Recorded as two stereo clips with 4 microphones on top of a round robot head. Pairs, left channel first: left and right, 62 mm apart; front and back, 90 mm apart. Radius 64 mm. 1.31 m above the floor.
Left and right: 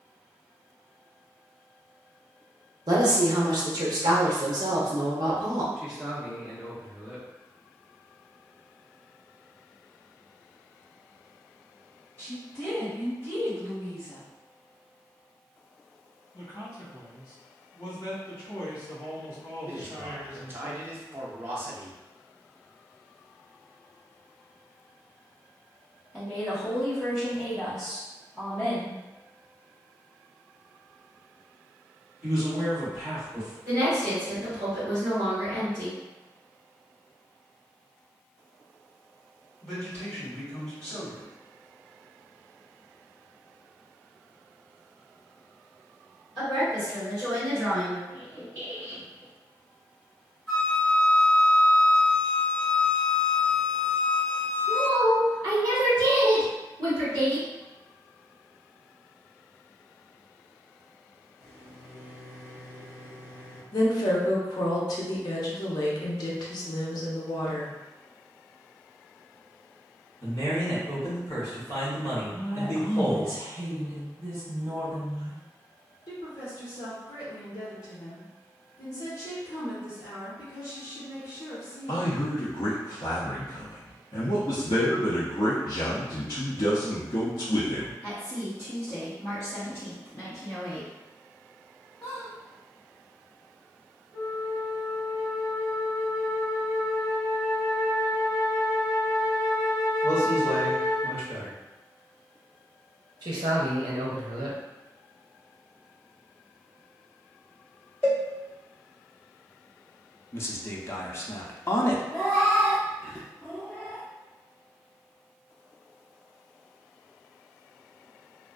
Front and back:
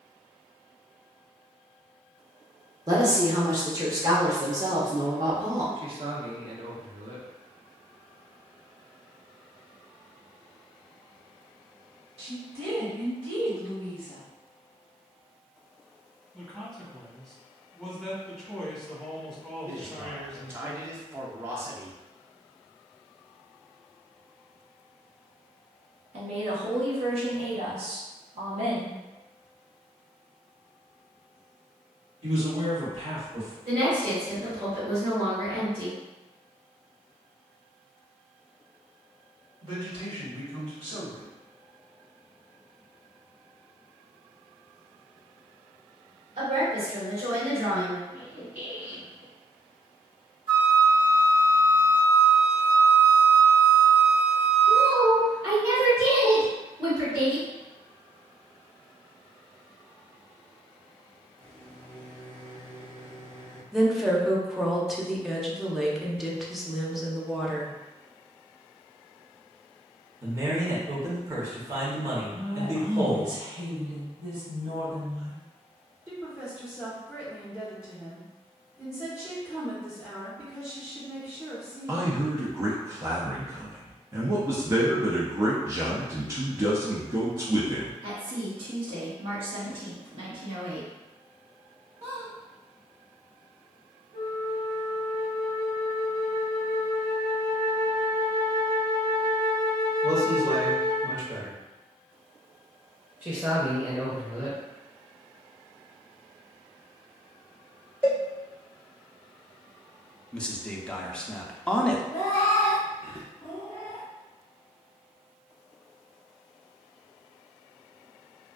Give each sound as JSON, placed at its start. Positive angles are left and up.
{"t": 2.9, "sound": "a woman speaking", "azimuth_deg": -120, "distance_m": 0.6}
{"t": 5.8, "sound": "a man speaking", "azimuth_deg": -170, "distance_m": 0.7}
{"t": 12.2, "sound": "a woman speaking", "azimuth_deg": 160, "distance_m": 1.5}
{"t": 16.3, "sound": "a man speaking", "azimuth_deg": 90, "distance_m": 1.1}
{"t": 19.7, "sound": "a man speaking", "azimuth_deg": -125, "distance_m": 0.5}
{"t": 26.1, "sound": "a woman speaking", "azimuth_deg": 180, "distance_m": 0.9}
{"t": 32.2, "sound": "a man speaking", "azimuth_deg": -175, "distance_m": 1.6}
{"t": 33.6, "sound": "a woman speaking", "azimuth_deg": -135, "distance_m": 1.2}
{"t": 39.6, "sound": "a man speaking", "azimuth_deg": 165, "distance_m": 1.7}
{"t": 46.4, "sound": "a woman speaking", "azimuth_deg": 175, "distance_m": 1.6}
{"t": 48.1, "sound": "a squeak", "azimuth_deg": 125, "distance_m": 1.3}
{"t": 50.5, "sound": "a flute", "azimuth_deg": 180, "distance_m": 1.2}
{"t": 54.7, "sound": "a woman speaking", "azimuth_deg": -120, "distance_m": 1.1}
{"t": 61.4, "sound": "a microwave", "azimuth_deg": 80, "distance_m": 0.7}
{"t": 63.7, "sound": "a woman speaking", "azimuth_deg": 95, "distance_m": 0.6}
{"t": 70.2, "sound": "a man speaking", "azimuth_deg": 130, "distance_m": 0.9}
{"t": 72.3, "sound": "a woman speaking", "azimuth_deg": 165, "distance_m": 1.7}
{"t": 76.1, "sound": "a woman speaking", "azimuth_deg": 100, "distance_m": 0.8}
{"t": 81.9, "sound": "a man speaking", "azimuth_deg": 120, "distance_m": 0.5}
{"t": 88.0, "sound": "a woman speaking", "azimuth_deg": 155, "distance_m": 1.0}
{"t": 92.0, "sound": "a squeak", "azimuth_deg": 170, "distance_m": 1.7}
{"t": 94.1, "sound": "a flute", "azimuth_deg": 180, "distance_m": 1.4}
{"t": 100.0, "sound": "a man speaking", "azimuth_deg": 140, "distance_m": 0.9}
{"t": 103.2, "sound": "a man speaking", "azimuth_deg": -100, "distance_m": 0.6}
{"t": 108.0, "sound": "a cowbell", "azimuth_deg": 140, "distance_m": 0.8}
{"t": 110.3, "sound": "a man speaking", "azimuth_deg": 75, "distance_m": 0.5}
{"t": 112.1, "sound": "a cat meowing", "azimuth_deg": 35, "distance_m": 0.5}